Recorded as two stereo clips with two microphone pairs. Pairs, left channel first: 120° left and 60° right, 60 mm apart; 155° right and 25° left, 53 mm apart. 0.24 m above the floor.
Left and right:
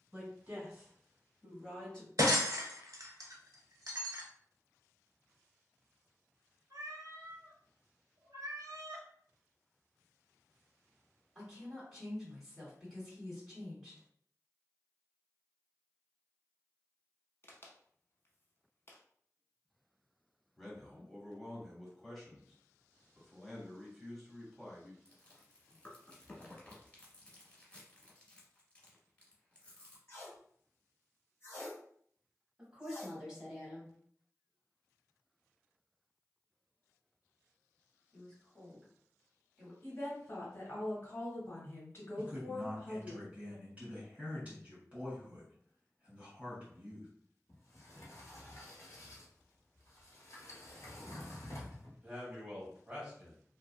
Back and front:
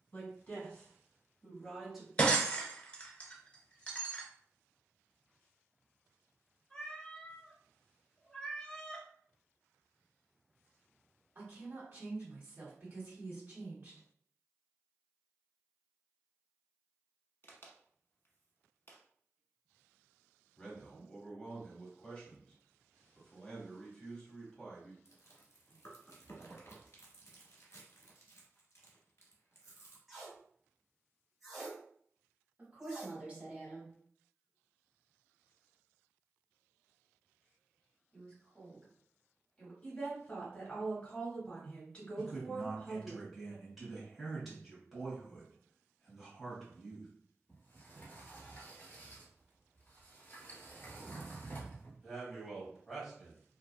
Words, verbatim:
like death who rides upon I cannot change myself because he is changed. Redhelm overwhelmed him with questions, but Philander refused to reply. Of course, Mother, said Adam. It was cold. He then thought that Allah called upon him to go forth. He could not enter again into the heritage of boyhood and the heart of youth. Samuel Preston,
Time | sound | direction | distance
0.1 | a woman speaking | 120° right | 1.4 m
2.2 | breaking glass | 90° right | 0.6 m
6.7 | a cat meowing | 80° right | 0.6 m
11.3 | a woman speaking | 30° left | 1.7 m
17.4 | a crack | 165° left | 0.7 m
20.6 | a man speaking | 160° right | 1.0 m
25.1 | chewing | 170° right | 0.9 m
30.1 | tape being pulled | 120° left | 1.2 m
32.6 | a woman speaking | 5° left | 1.3 m
38.1 | a woman speaking | 170° left | 1.5 m
39.8 | a woman speaking | 145° left | 1.4 m
42.2 | a man speaking | 60° right | 1.6 m
47.5 | a sliding door | 155° left | 0.9 m
52.0 | a man speaking | 60° right | 1.1 m